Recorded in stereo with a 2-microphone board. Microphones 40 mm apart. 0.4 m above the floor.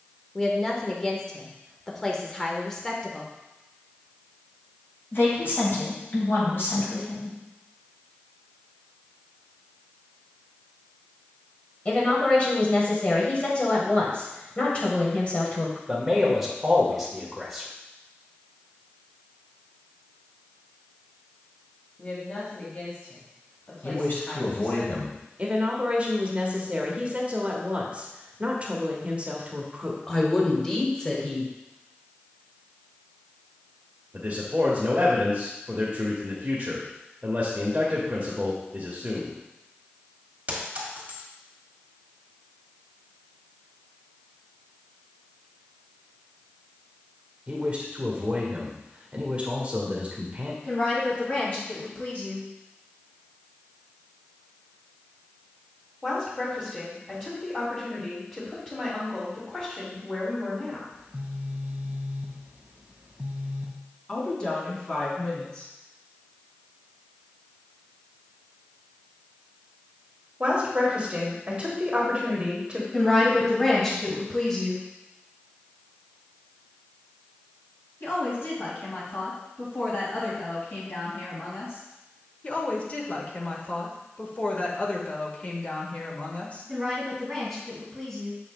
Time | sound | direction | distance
0.3 | a woman speaking | 15° left (ahead or behind) | 1.0 m
5.1 | a woman speaking | 65° left (ahead or behind) | 2.5 m
11.8 | a woman speaking | 30° left (ahead or behind) | 1.8 m
15.9 | a man speaking | 5° right (ahead or behind) | 1.5 m
22.0 | a woman speaking | 40° left (ahead or behind) | 1.8 m
23.8 | a man speaking | 55° left (ahead or behind) | 1.7 m
25.4 | a woman speaking | 30° right (ahead or behind) | 1.1 m
30.1 | a woman speaking | 20° left (ahead or behind) | 1.9 m
34.1 | a man speaking | 35° right (ahead or behind) | 1.2 m
40.5 | a clink | 40° right (ahead or behind) | 1.8 m
47.5 | a man speaking | 30° right (ahead or behind) | 1.3 m
50.6 | a woman speaking | 40° left (ahead or behind) | 2.5 m
56.0 | a woman speaking | 25° left (ahead or behind) | 1.8 m
60.9 | a phone buzzing | 35° right (ahead or behind) | 0.9 m
64.1 | a woman speaking | 25° left (ahead or behind) | 3 m
70.4 | a woman speaking | 30° right (ahead or behind) | 1.6 m
72.9 | a woman speaking | 10° left (ahead or behind) | 1.9 m
78.0 | a woman speaking | 65° left (ahead or behind) | 3.5 m
82.4 | a woman speaking | 35° left (ahead or behind) | 1.1 m
86.7 | a woman speaking | 5° left (ahead or behind) | 3 m